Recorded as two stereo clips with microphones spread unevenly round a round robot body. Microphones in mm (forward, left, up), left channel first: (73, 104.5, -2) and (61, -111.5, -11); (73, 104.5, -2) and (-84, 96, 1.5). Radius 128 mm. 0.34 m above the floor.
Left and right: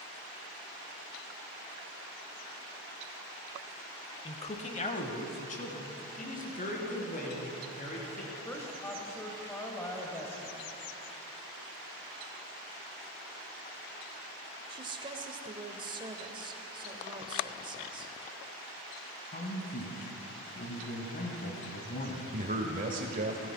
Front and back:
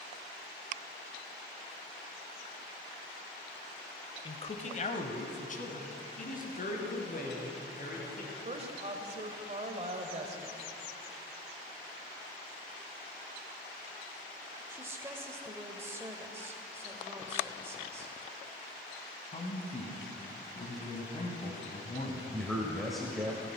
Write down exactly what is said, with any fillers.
In cooking arrowroot for children, it is a very good way of making very thick. First Officer Carlisle Vesta. She stresses the word service, so not services. How many people did you get a phone call from the morning? You heard the message, Jack?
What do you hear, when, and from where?
4.2 s a man speaking: 30° left, 1.0 m; by 8.3 s 35° left, 6 m
8.4 s a woman speaking: 165° left, 1.6 m
14.7 s a woman speaking: 120° right, 0.9 m
19.3 s a man speaking: 45° left, 2.5 m
22.3 s a man speaking: 85° right, 1.0 m